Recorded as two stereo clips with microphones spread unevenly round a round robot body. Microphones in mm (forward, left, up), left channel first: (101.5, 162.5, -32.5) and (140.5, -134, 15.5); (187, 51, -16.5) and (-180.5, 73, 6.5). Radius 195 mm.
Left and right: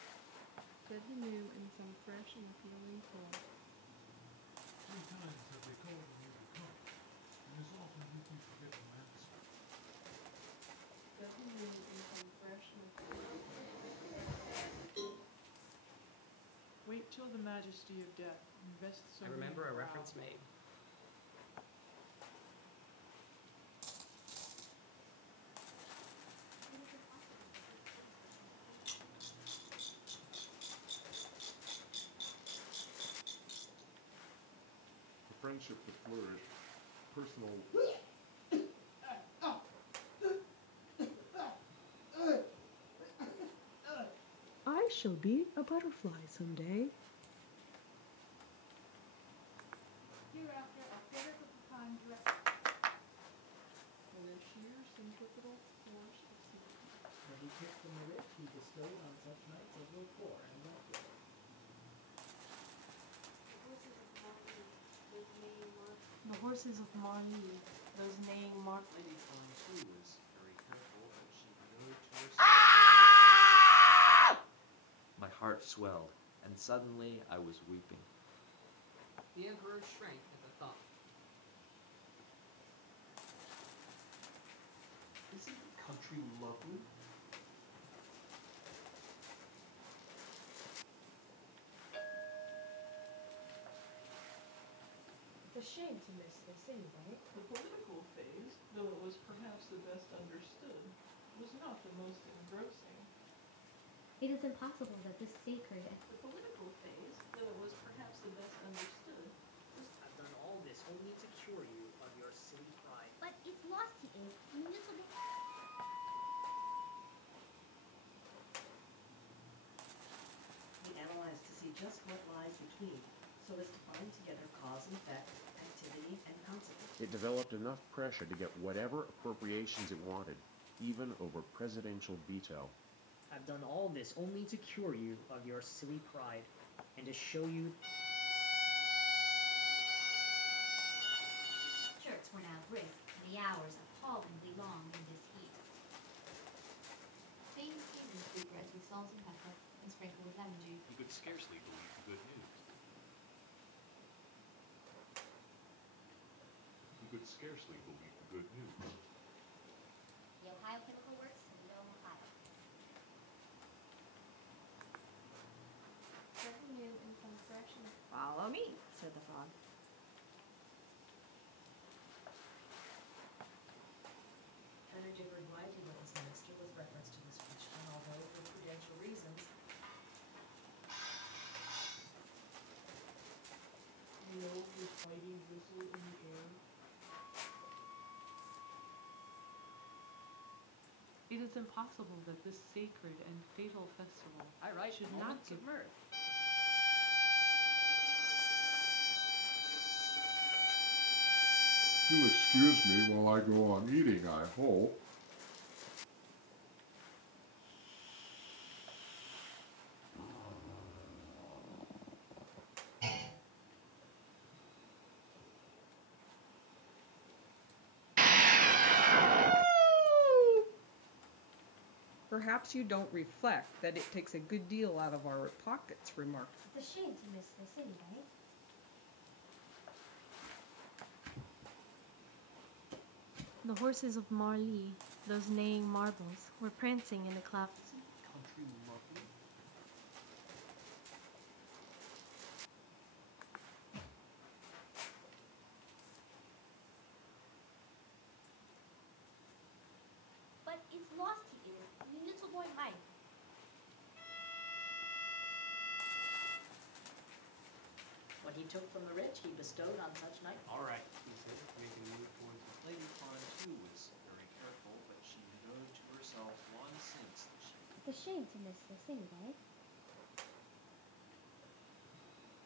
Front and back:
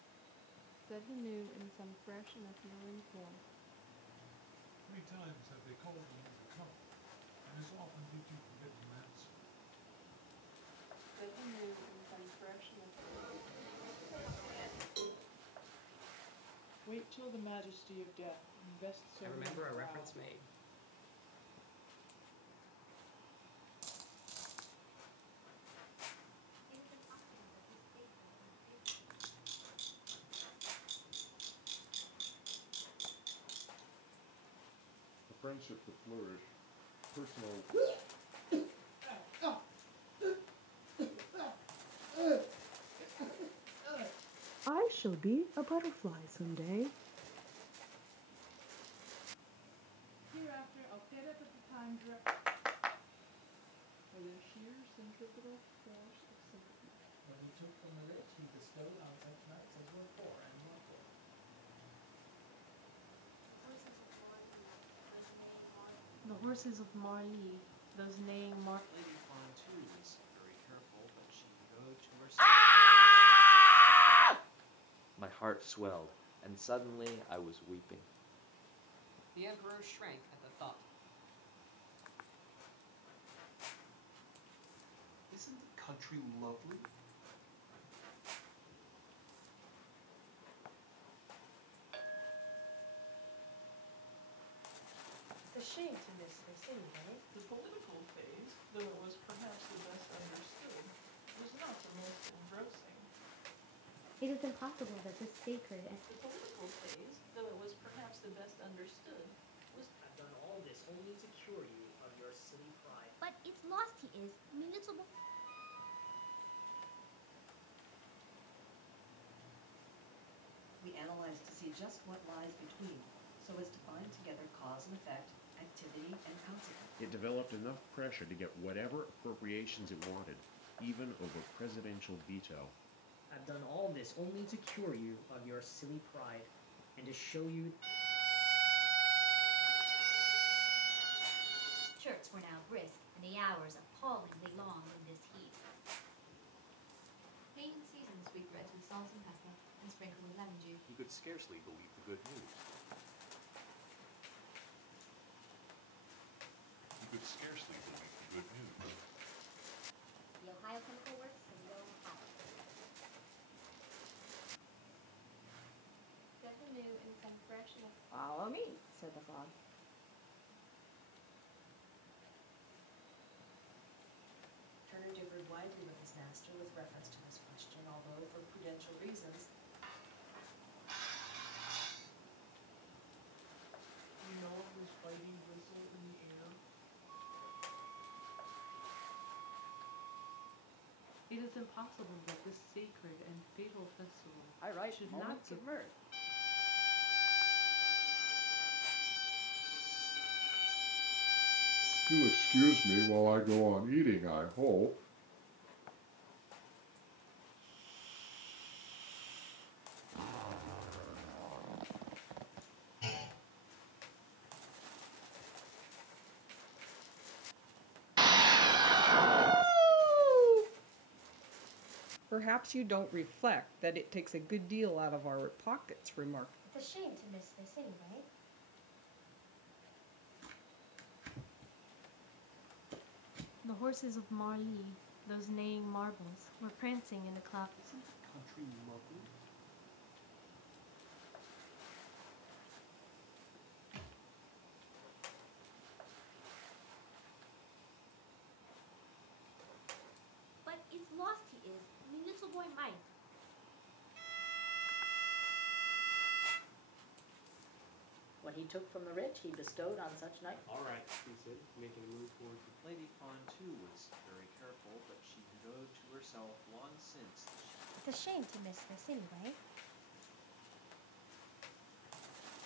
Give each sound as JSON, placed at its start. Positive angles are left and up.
{"t": 0.9, "sound": "a woman speaking", "azimuth_deg": -90, "distance_m": 0.8}
{"t": 4.9, "sound": "a man speaking", "azimuth_deg": 180, "distance_m": 5.0}
{"t": 11.2, "sound": "a woman speaking", "azimuth_deg": -160, "distance_m": 4.0}
{"t": 13.0, "sound": "frying", "azimuth_deg": -160, "distance_m": 5.0}
{"t": 15.0, "sound": "a cowbell", "azimuth_deg": -165, "distance_m": 2.5}
{"t": 16.9, "sound": "a woman speaking", "azimuth_deg": 65, "distance_m": 1.8}
{"t": 19.2, "sound": "a man speaking", "azimuth_deg": 55, "distance_m": 1.9}
{"t": 23.8, "sound": "a dropped coin", "azimuth_deg": -130, "distance_m": 1.9}
{"t": 26.7, "sound": "a woman speaking", "azimuth_deg": 160, "distance_m": 6.5}
{"t": 28.9, "sound": "a camera shutter", "azimuth_deg": 165, "distance_m": 4.5}
{"t": 35.3, "sound": "a man speaking", "azimuth_deg": -70, "distance_m": 1.2}
{"t": 37.7, "sound": "a shout", "azimuth_deg": 115, "distance_m": 1.8}
{"t": 44.7, "sound": "a woman speaking", "azimuth_deg": 90, "distance_m": 0.5}
{"t": 50.3, "sound": "a woman speaking", "azimuth_deg": 125, "distance_m": 2.0}
{"t": 52.3, "sound": "a clap", "azimuth_deg": -90, "distance_m": 0.9}
{"t": 54.1, "sound": "a woman speaking", "azimuth_deg": -115, "distance_m": 1.4}
{"t": 57.2, "sound": "a man speaking", "azimuth_deg": 175, "distance_m": 5.0}
{"t": 63.5, "sound": "a woman speaking", "azimuth_deg": -170, "distance_m": 7.0}
{"t": 66.2, "sound": "a woman speaking", "azimuth_deg": -125, "distance_m": 1.2}
{"t": 68.9, "sound": "a man speaking", "azimuth_deg": -150, "distance_m": 1.9}
{"t": 72.4, "sound": "a scream", "azimuth_deg": 65, "distance_m": 0.9}
{"t": 75.2, "sound": "a man speaking", "azimuth_deg": 85, "distance_m": 1.4}
{"t": 79.3, "sound": "a man speaking", "azimuth_deg": -145, "distance_m": 1.8}
{"t": 85.3, "sound": "a man speaking", "azimuth_deg": -160, "distance_m": 3.0}
{"t": 91.9, "sound": "a clink", "azimuth_deg": 170, "distance_m": 4.5}
{"t": 95.4, "sound": "a woman speaking", "azimuth_deg": -160, "distance_m": 3.0}
{"t": 97.3, "sound": "a woman speaking", "azimuth_deg": -175, "distance_m": 5.0}
{"t": 104.2, "sound": "a woman speaking", "azimuth_deg": 90, "distance_m": 1.5}
{"t": 106.1, "sound": "a woman speaking", "azimuth_deg": -165, "distance_m": 5.5}
{"t": 110.0, "sound": "a man speaking", "azimuth_deg": 50, "distance_m": 3.0}
{"t": 113.2, "sound": "a woman speaking", "azimuth_deg": 140, "distance_m": 0.9}
{"t": 115.1, "sound": "a flute", "azimuth_deg": -175, "distance_m": 6.0}
{"t": 120.8, "sound": "a man speaking", "azimuth_deg": 155, "distance_m": 4.0}
{"t": 127.0, "sound": "a man speaking", "azimuth_deg": 0, "distance_m": 0.7}
{"t": 133.3, "sound": "a man speaking", "azimuth_deg": 50, "distance_m": 1.2}
{"t": 137.8, "sound": "a violin", "azimuth_deg": 145, "distance_m": 3.0}
{"t": 142.0, "sound": "a woman speaking", "azimuth_deg": 160, "distance_m": 4.0}
{"t": 147.6, "sound": "a woman speaking", "azimuth_deg": -130, "distance_m": 3.0}
{"t": 150.9, "sound": "a man speaking", "azimuth_deg": 95, "distance_m": 1.6}
{"t": 157.0, "sound": "a man speaking", "azimuth_deg": -170, "distance_m": 1.8}
{"t": 158.8, "sound": "a crack", "azimuth_deg": -165, "distance_m": 6.5}
{"t": 160.4, "sound": "a woman speaking", "azimuth_deg": -95, "distance_m": 1.5}
{"t": 166.4, "sound": "a woman speaking", "azimuth_deg": -175, "distance_m": 4.5}
{"t": 168.1, "sound": "a woman speaking", "azimuth_deg": -75, "distance_m": 1.0}
{"t": 174.9, "sound": "a woman speaking", "azimuth_deg": 165, "distance_m": 6.0}
{"t": 179.8, "sound": "dishes clattering", "azimuth_deg": -160, "distance_m": 4.0}
{"t": 184.2, "sound": "a woman speaking", "azimuth_deg": 165, "distance_m": 3.0}
{"t": 187.1, "sound": "a flute", "azimuth_deg": -140, "distance_m": 3.0}
{"t": 191.3, "sound": "a woman speaking", "azimuth_deg": -55, "distance_m": 1.5}
{"t": 194.6, "sound": "a man speaking", "azimuth_deg": 75, "distance_m": 1.5}
{"t": 196.1, "sound": "a violin", "azimuth_deg": 25, "distance_m": 1.1}
{"t": 202.1, "sound": "a man speaking", "azimuth_deg": -125, "distance_m": 0.8}
{"t": 207.6, "sound": "a hiss", "azimuth_deg": 145, "distance_m": 1.8}
{"t": 210.1, "sound": "a zipper", "azimuth_deg": 165, "distance_m": 0.5}
{"t": 213.0, "sound": "a clunk", "azimuth_deg": -60, "distance_m": 2.5}
{"t": 218.2, "sound": "a scream", "azimuth_deg": -115, "distance_m": 0.5}
{"t": 222.3, "sound": "a woman speaking", "azimuth_deg": 115, "distance_m": 0.7}
{"t": 226.7, "sound": "a woman speaking", "azimuth_deg": 155, "distance_m": 4.0}
{"t": 230.4, "sound": "tearing paper", "azimuth_deg": -130, "distance_m": 1.5}
{"t": 233.6, "sound": "a woman speaking", "azimuth_deg": -40, "distance_m": 0.7}
{"t": 237.8, "sound": "a man speaking", "azimuth_deg": -120, "distance_m": 1.2}
{"t": 243.9, "sound": "a thud", "azimuth_deg": 180, "distance_m": 3.5}
{"t": 250.7, "sound": "a woman speaking", "azimuth_deg": -125, "distance_m": 1.7}
{"t": 254.2, "sound": "a violin", "azimuth_deg": 155, "distance_m": 0.5}
{"t": 258.4, "sound": "a man speaking", "azimuth_deg": 80, "distance_m": 2.5}
{"t": 260.7, "sound": "a man speaking", "azimuth_deg": -75, "distance_m": 1.9}
{"t": 262.8, "sound": "a man speaking", "azimuth_deg": -90, "distance_m": 1.6}
{"t": 268.0, "sound": "a woman speaking", "azimuth_deg": -165, "distance_m": 0.8}